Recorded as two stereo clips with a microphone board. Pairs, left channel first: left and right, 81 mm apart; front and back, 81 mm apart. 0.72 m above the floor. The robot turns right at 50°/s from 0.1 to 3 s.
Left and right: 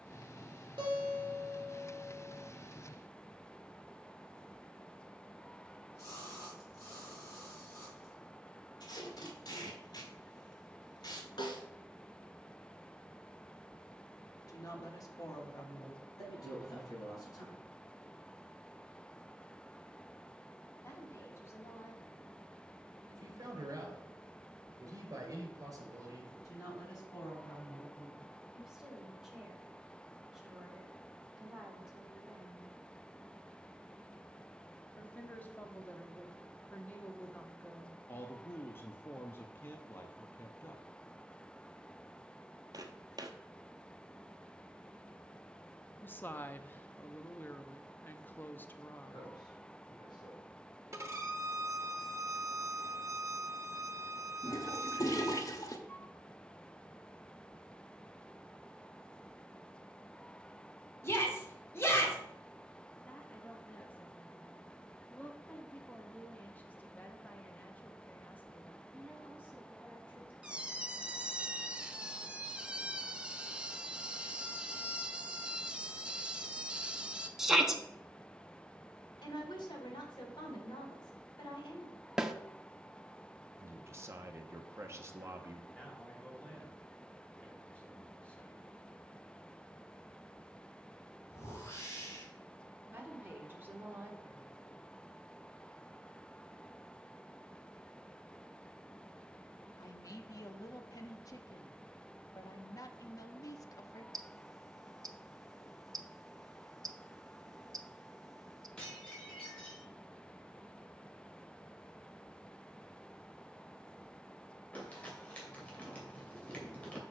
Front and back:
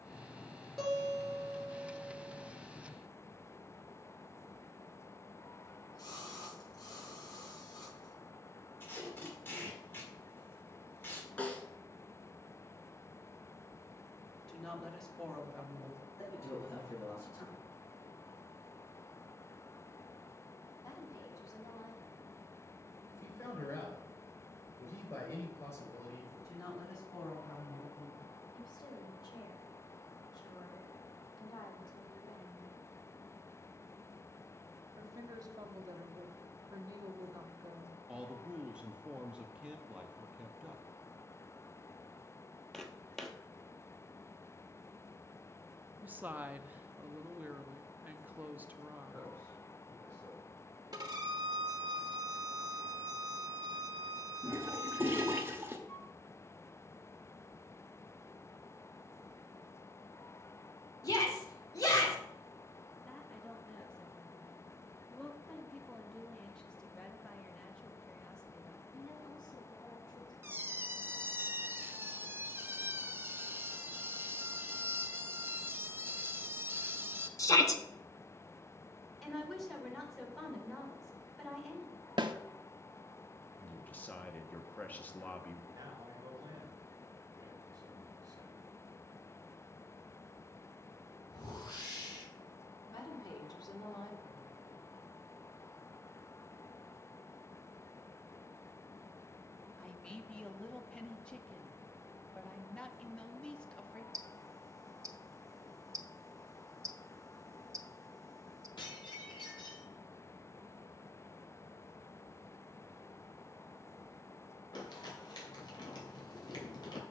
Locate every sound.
0.8 s a guitar: 85° right, 3 m; by 2.5 s straight ahead, 3 m
5.7 s a splash: 35° left, 5 m
8.8 s tape being pulled: 60° left, 2 m
11.4 s a snare drum: 70° left, 1.7 m
14.4 s a woman speaking: 85° left, 1.5 m
16.2 s a man speaking: 50° left, 4.5 m
20.8 s a woman speaking: 40° left, 2.0 m
23.1 s a man speaking: 50° right, 3.5 m
26.3 s a woman speaking: 40° left, 5 m
28.5 s a woman speaking: 5° right, 2.5 m
35.0 s a woman speaking: 155° left, 1.0 m
38.1 s a man speaking: 120° left, 0.6 m
42.7 s footsteps: 85° right, 1.1 m
46.0 s a woman speaking: 130° left, 0.6 m
49.0 s a man speaking: 65° left, 2.5 m
50.9 s a violin: 145° right, 0.9 m
54.4 s a toilet flushing: 125° left, 0.9 m
55.9 s a flute: 40° left, 0.8 m
61.0 s a shout: 35° left, 2 m
63.1 s a woman speaking: 70° left, 0.9 m
68.9 s a woman speaking: 20° left, 4.5 m
70.4 s a squeak: 150° right, 0.7 m
77.4 s a shout: 5° right, 1.0 m
79.2 s a woman speaking: 90° left, 2.5 m
82.2 s a snare drum: 175° right, 0.6 m
83.6 s a man speaking: 55° right, 0.9 m
85.7 s a man speaking: 160° left, 2 m
91.3 s a whoosh: 30° left, 3 m
92.9 s a woman speaking: 30° right, 1.4 m
99.8 s a man speaking: 75° left, 0.8 m
104.1 s ticking: 130° right, 0.5 m
108.8 s dishes clattering: 10° left, 4.5 m
114.7 s crumpling: 15° left, 2.5 m